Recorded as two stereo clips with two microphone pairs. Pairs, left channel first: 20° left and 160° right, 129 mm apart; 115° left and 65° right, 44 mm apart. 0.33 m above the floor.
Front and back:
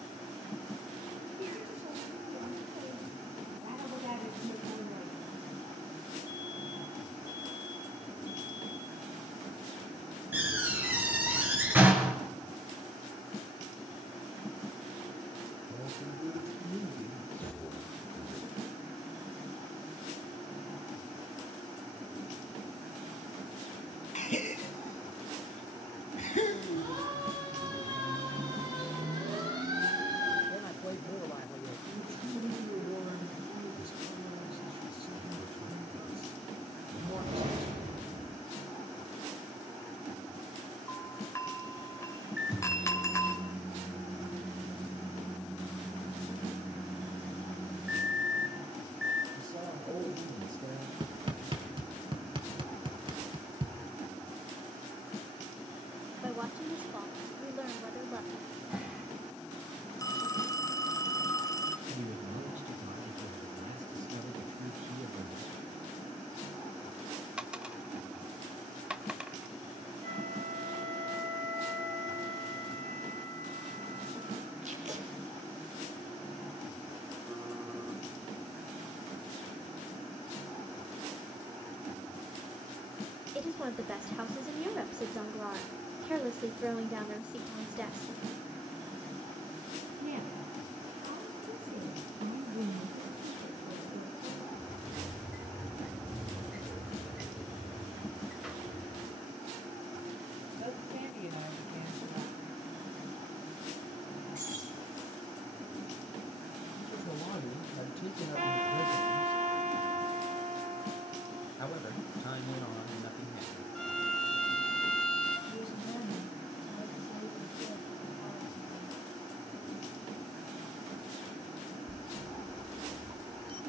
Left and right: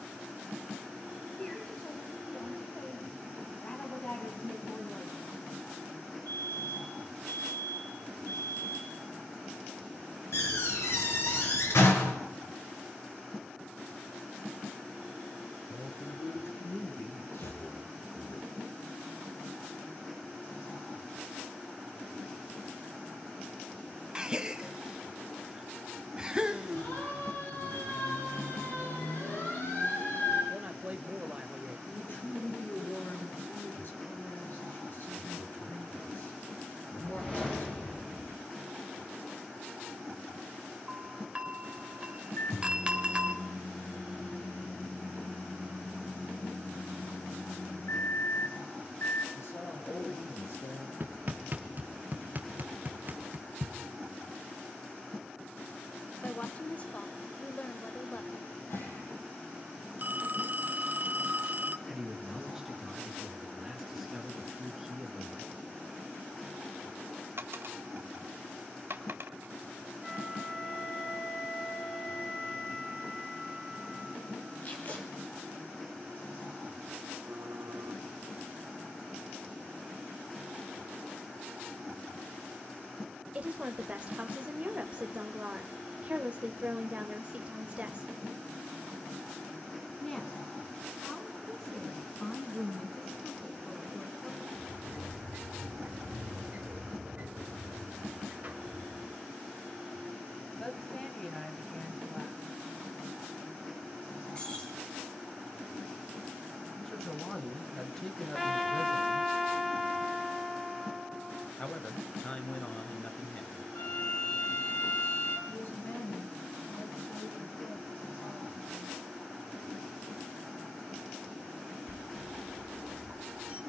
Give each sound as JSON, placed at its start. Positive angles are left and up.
{"t": 1.4, "sound": "a woman speaking", "azimuth_deg": 170, "distance_m": 2.5}
{"t": 6.3, "sound": "a fire alarm", "azimuth_deg": 125, "distance_m": 8.5}
{"t": 10.3, "sound": "a door slam", "azimuth_deg": 120, "distance_m": 4.0}
{"t": 15.7, "sound": "a man speaking", "azimuth_deg": 130, "distance_m": 4.5}
{"t": 17.4, "sound": "tearing paper", "azimuth_deg": 95, "distance_m": 4.5}
{"t": 24.1, "sound": "a gasp", "azimuth_deg": 10, "distance_m": 1.0}
{"t": 26.8, "sound": "a siren", "azimuth_deg": 145, "distance_m": 5.5}
{"t": 30.5, "sound": "a man speaking", "azimuth_deg": -25, "distance_m": 1.2}
{"t": 31.9, "sound": "a man speaking", "azimuth_deg": 155, "distance_m": 5.5}
{"t": 36.9, "sound": "a whoosh", "azimuth_deg": 175, "distance_m": 8.5}
{"t": 40.9, "sound": "a doorbell", "azimuth_deg": -20, "distance_m": 1.4}
{"t": 42.4, "sound": "a microwave", "azimuth_deg": 115, "distance_m": 3.0}
{"t": 49.4, "sound": "a man speaking", "azimuth_deg": 140, "distance_m": 6.0}
{"t": 51.0, "sound": "hammering", "azimuth_deg": -110, "distance_m": 2.0}
{"t": 56.2, "sound": "a woman speaking", "azimuth_deg": 125, "distance_m": 1.1}
{"t": 58.3, "sound": "a cupboard door", "azimuth_deg": 115, "distance_m": 9.0}
{"t": 60.0, "sound": "a phone ringing", "azimuth_deg": -35, "distance_m": 0.7}
{"t": 61.9, "sound": "a man speaking", "azimuth_deg": -150, "distance_m": 5.0}
{"t": 67.4, "sound": "a dropped coin", "azimuth_deg": -80, "distance_m": 0.9}
{"t": 70.0, "sound": "a flute", "azimuth_deg": -155, "distance_m": 8.0}
{"t": 74.6, "sound": "tape being pulled", "azimuth_deg": 170, "distance_m": 4.5}
{"t": 77.3, "sound": "typing on a keyboard", "azimuth_deg": -90, "distance_m": 1.8}
{"t": 83.3, "sound": "a woman speaking", "azimuth_deg": -90, "distance_m": 0.9}
{"t": 90.0, "sound": "a woman speaking", "azimuth_deg": -165, "distance_m": 3.0}
{"t": 94.5, "sound": "a sliding door", "azimuth_deg": -80, "distance_m": 1.8}
{"t": 100.6, "sound": "a woman speaking", "azimuth_deg": -175, "distance_m": 2.5}
{"t": 104.3, "sound": "keys jangling", "azimuth_deg": -175, "distance_m": 4.0}
{"t": 106.8, "sound": "a man speaking", "azimuth_deg": 45, "distance_m": 2.0}
{"t": 108.3, "sound": "a trumpet", "azimuth_deg": -155, "distance_m": 1.3}
{"t": 111.6, "sound": "a man speaking", "azimuth_deg": 65, "distance_m": 1.9}
{"t": 113.8, "sound": "a violin", "azimuth_deg": 100, "distance_m": 2.5}
{"t": 115.5, "sound": "a woman speaking", "azimuth_deg": 75, "distance_m": 3.0}
{"t": 121.9, "sound": "a bell", "azimuth_deg": -120, "distance_m": 3.5}